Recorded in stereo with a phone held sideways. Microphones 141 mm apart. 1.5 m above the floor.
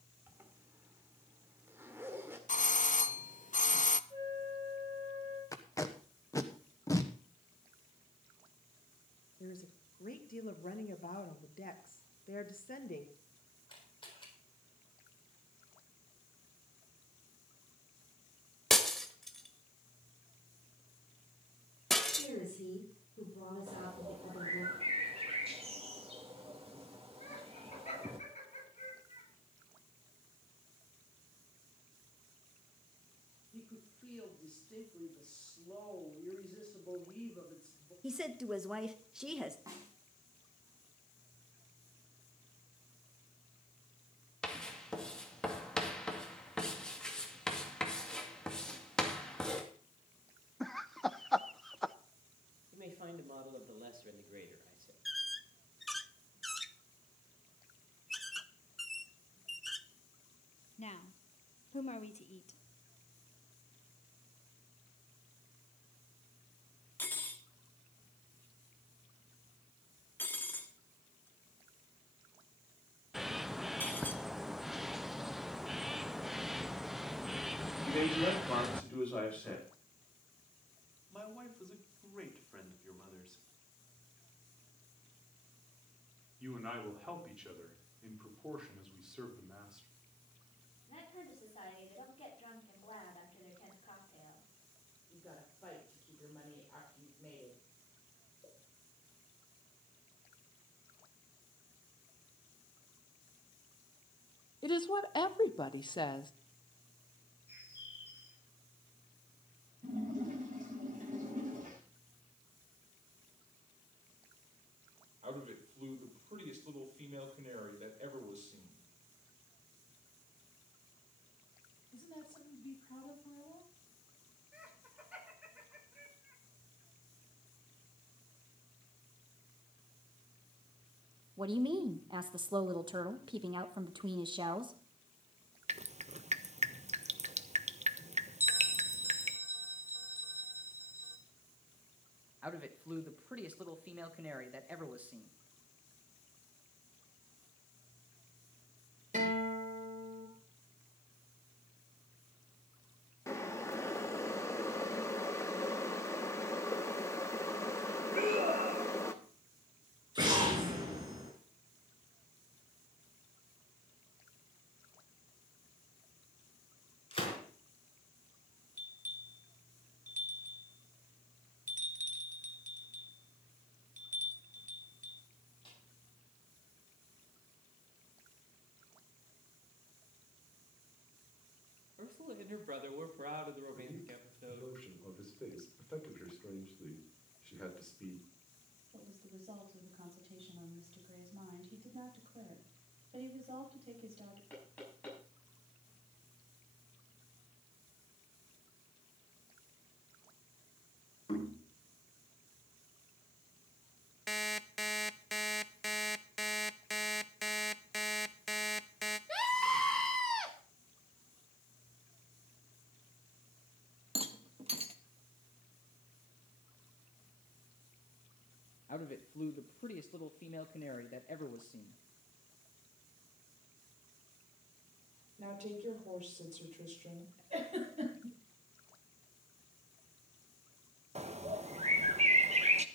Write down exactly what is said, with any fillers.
There is a great deal of running about on the decks. They are descending. Here is he who brought us out of the other world. He could feel distinctly the slow, irresistible weave of its... He said to his wife, she has... You may find a model of the lesser and the greater, I said. Now, whom are we to eat? They left Mark to do as I have said. My wife was a great friend of your mother's. You and I will help each other in proportion as we serve the master. In that kind of society, they don't get drunk and blab after their tenth cocktail. You've got to fight to keep your money after you've made it. It is what everybody says. Out of it flew the prettiest little female canary that ever was seen. Isn't that something to be proud of, Marla? What do you mean? Asked the slow little turtle, peeping out from between his shells. Out of it flew the prettiest little female canary that ever was seen. Ursula and her brother were proud of the romantic episode. The emotion of his face affected her strangely. She had to speak. What was the result of the consultation on Mister Gray's mind, he did not declare, but he resolved to take his daughter. Out of it flew the prettiest little female canary that ever was seen. Now take your horse, said Sir Tristram.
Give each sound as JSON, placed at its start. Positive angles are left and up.
{"t": 0.3, "sound": "a zipper", "side_deg": -15, "distance_m": 1.9}
{"t": 2.5, "sound": "a doorbell", "side_deg": 65, "distance_m": 0.5}
{"t": 4.1, "sound": "a flute", "side_deg": -30, "distance_m": 5.0}
{"t": 5.5, "sound": "tape being pulled", "side_deg": 25, "distance_m": 1.2}
{"t": 9.4, "sound": "a woman speaking", "side_deg": 80, "distance_m": 1.8}
{"t": 13.7, "sound": "a camera shutter", "side_deg": 35, "distance_m": 4.0}
{"t": 18.7, "sound": "breaking glass", "side_deg": 0, "distance_m": 1.4}
{"t": 22.2, "sound": "a woman speaking", "side_deg": 60, "distance_m": 6.0}
{"t": 23.7, "sound": "a bird", "side_deg": -45, "distance_m": 2.5}
{"t": 27.2, "sound": "laughter", "side_deg": 50, "distance_m": 9.5}
{"t": 33.5, "sound": "a woman speaking", "side_deg": 5, "distance_m": 3.5}
{"t": 38.0, "sound": "a woman speaking", "side_deg": -5, "distance_m": 1.2}
{"t": 39.7, "sound": "a snare drum", "side_deg": -25, "distance_m": 5.0}
{"t": 44.4, "sound": "writing", "side_deg": 5, "distance_m": 2.0}
{"t": 50.6, "sound": "laughter", "side_deg": 0, "distance_m": 0.5}
{"t": 52.7, "sound": "a man speaking", "side_deg": -85, "distance_m": 2.5}
{"t": 55.0, "sound": "a squeak", "side_deg": 0, "distance_m": 0.5}
{"t": 60.8, "sound": "a woman speaking", "side_deg": 50, "distance_m": 1.0}
{"t": 67.0, "sound": "cutlery clinking", "side_deg": 15, "distance_m": 1.5}
{"t": 73.1, "sound": "a bird", "side_deg": 0, "distance_m": 0.5}
{"t": 77.8, "sound": "a man speaking", "side_deg": 10, "distance_m": 7.5}
{"t": 81.1, "sound": "a man speaking", "side_deg": 5, "distance_m": 4.0}
{"t": 86.4, "sound": "a man speaking", "side_deg": -5, "distance_m": 4.5}
{"t": 90.9, "sound": "a woman speaking", "side_deg": 45, "distance_m": 9.5}
{"t": 95.1, "sound": "a woman speaking", "side_deg": 10, "distance_m": 4.5}
{"t": 98.4, "sound": "a pop", "side_deg": 35, "distance_m": 6.5}
{"t": 104.6, "sound": "a woman speaking", "side_deg": 30, "distance_m": 0.8}
{"t": 107.5, "sound": "a bird", "side_deg": -15, "distance_m": 9.5}
{"t": 109.8, "sound": "a splash", "side_deg": -65, "distance_m": 5.0}
{"t": 115.2, "sound": "a man speaking", "side_deg": -55, "distance_m": 5.5}
{"t": 121.9, "sound": "a woman speaking", "side_deg": 35, "distance_m": 9.5}
{"t": 124.5, "sound": "laughter", "side_deg": -10, "distance_m": 5.0}
{"t": 131.4, "sound": "a woman speaking", "side_deg": -35, "distance_m": 1.4}
{"t": 135.7, "sound": "dripping", "side_deg": -55, "distance_m": 0.6}
{"t": 138.4, "sound": "a bell", "side_deg": -15, "distance_m": 1.2}
{"t": 142.4, "sound": "a man speaking", "side_deg": -10, "distance_m": 1.4}
{"t": 149.1, "sound": "a guitar", "side_deg": -65, "distance_m": 7.5}
{"t": 153.3, "sound": "boiling", "side_deg": 20, "distance_m": 1.1}
{"t": 158.1, "sound": "a scream", "side_deg": -80, "distance_m": 3.5}
{"t": 160.2, "sound": "an explosion", "side_deg": -30, "distance_m": 4.0}
{"t": 167.1, "sound": "a gunshot", "side_deg": 40, "distance_m": 4.0}
{"t": 168.8, "sound": "a bell", "side_deg": -65, "distance_m": 1.2}
{"t": 175.7, "sound": "a snare drum", "side_deg": 40, "distance_m": 7.0}
{"t": 182.0, "sound": "a man speaking", "side_deg": -90, "distance_m": 2.5}
{"t": 183.7, "sound": "a man speaking", "side_deg": 5, "distance_m": 5.5}
{"t": 188.9, "sound": "a woman speaking", "side_deg": -45, "distance_m": 7.0}
{"t": 194.5, "sound": "knocking", "side_deg": 10, "distance_m": 7.0}
{"t": 201.3, "sound": "knocking", "side_deg": 40, "distance_m": 6.5}
{"t": 204.3, "sound": "an alarm clock", "side_deg": 0, "distance_m": 0.7}
{"t": 209.3, "sound": "a scream", "side_deg": 5, "distance_m": 1.5}
{"t": 214.2, "sound": "a rattle", "side_deg": -45, "distance_m": 1.1}
{"t": 218.9, "sound": "a man speaking", "side_deg": 70, "distance_m": 0.8}
{"t": 225.4, "sound": "a woman speaking", "side_deg": -60, "distance_m": 5.5}
{"t": 227.5, "sound": "a giggle", "side_deg": -50, "distance_m": 4.0}
{"t": 231.2, "sound": "a bird", "side_deg": -50, "distance_m": 0.9}